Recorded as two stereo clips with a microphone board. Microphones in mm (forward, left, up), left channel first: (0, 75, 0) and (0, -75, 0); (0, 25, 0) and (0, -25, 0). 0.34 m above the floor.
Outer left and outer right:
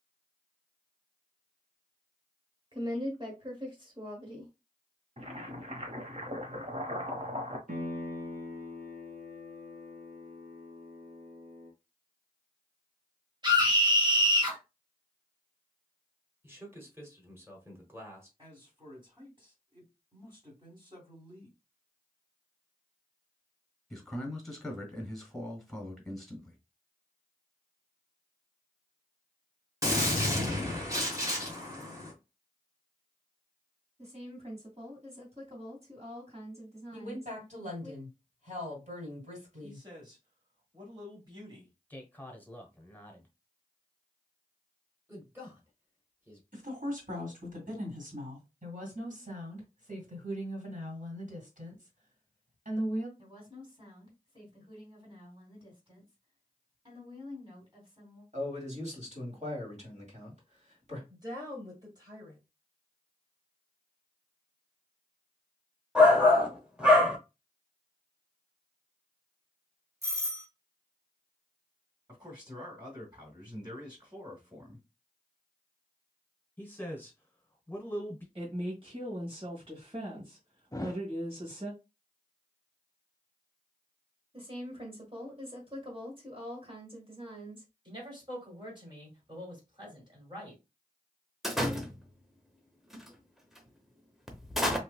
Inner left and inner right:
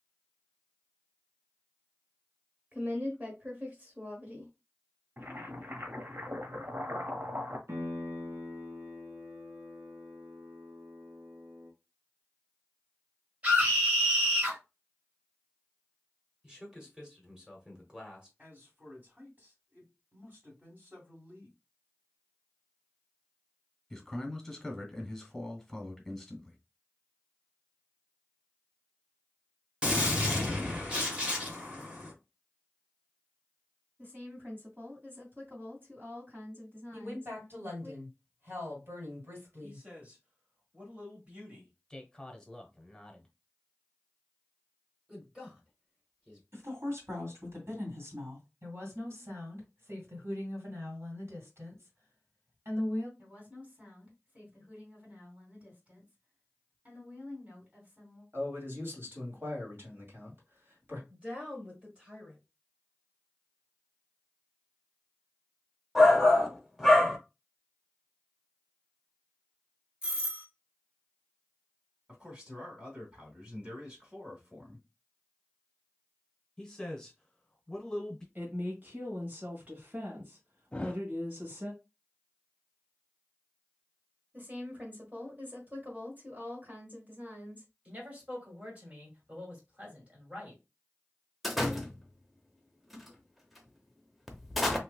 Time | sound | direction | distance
2.7 | a woman speaking | 35° right (ahead or behind) | 1.1 m
5.2 | boiling | 45° right (ahead or behind) | 0.8 m
7.7 | a piano | 65° right (ahead or behind) | 1.2 m
13.4 | a scream | 30° right (ahead or behind) | 1.2 m
16.4 | a man speaking | 15° right (ahead or behind) | 1.4 m
18.4 | a man speaking | 35° right (ahead or behind) | 1.9 m
23.9 | a man speaking | 5° left (ahead or behind) | 1.4 m
29.8 | a gunshot | 20° right (ahead or behind) | 1.5 m
34.0 | a woman speaking | 45° right (ahead or behind) | 2.5 m
36.9 | a woman speaking | 55° right (ahead or behind) | 2.5 m
39.6 | a man speaking | 30° right (ahead or behind) | 2.0 m
41.9 | a man speaking | 10° left (ahead or behind) | 1.0 m
45.1 | a man speaking | 15° right (ahead or behind) | 1.3 m
46.5 | a woman speaking | 65° right (ahead or behind) | 2.5 m
48.6 | a woman speaking | 60° right (ahead or behind) | 2.5 m
53.2 | a woman speaking | 25° right (ahead or behind) | 2.5 m
58.3 | a man speaking | 50° right (ahead or behind) | 2 m
61.1 | a woman speaking | 25° right (ahead or behind) | 2 m
66.0 | a shout | 5° right (ahead or behind) | 1.1 m
70.0 | a doorbell | 20° right (ahead or behind) | 1.9 m
72.1 | a man speaking | 30° right (ahead or behind) | 1.8 m
76.6 | a man speaking | 15° left (ahead or behind) | 1.1 m
78.3 | a woman speaking | 40° right (ahead or behind) | 1.5 m
80.7 | a thud | 25° left (ahead or behind) | 0.5 m
84.3 | a woman speaking | 40° right (ahead or behind) | 1.5 m
87.8 | a man speaking | 30° right (ahead or behind) | 2 m
91.4 | a door slam | centre (ahead or behind) | 0.7 m